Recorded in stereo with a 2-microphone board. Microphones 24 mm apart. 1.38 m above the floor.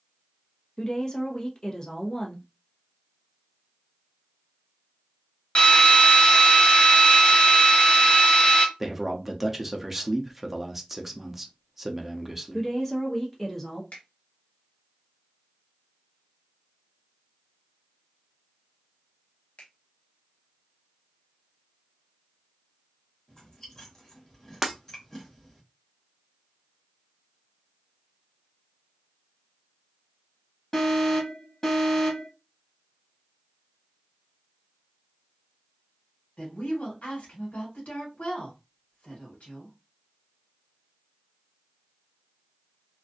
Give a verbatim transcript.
Two days or a week, it is all one. They have robbed the Duchess of her sleep for the last six months, said Madame Goesler. Two days or a week, it is all... Then we will ask him about the dark well, said Ojo.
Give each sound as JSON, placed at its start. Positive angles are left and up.
{"t": 0.8, "sound": "a woman speaking", "side_deg": 30, "distance_m": 0.7}
{"t": 5.5, "sound": "a drill", "side_deg": 40, "distance_m": 0.8}
{"t": 8.8, "sound": "a man speaking", "side_deg": -10, "distance_m": 0.5}
{"t": 12.5, "sound": "a woman speaking", "side_deg": 5, "distance_m": 0.7}
{"t": 13.9, "sound": "a finger snap", "side_deg": 75, "distance_m": 1.3}
{"t": 19.6, "sound": "a finger snap", "side_deg": 65, "distance_m": 1.0}
{"t": 23.3, "sound": "chewing", "side_deg": 20, "distance_m": 1.1}
{"t": 24.6, "sound": "breaking glass", "side_deg": -10, "distance_m": 0.5}
{"t": 30.7, "sound": "an alarm", "side_deg": 20, "distance_m": 1.2}
{"t": 36.4, "sound": "a woman speaking", "side_deg": 80, "distance_m": 1.3}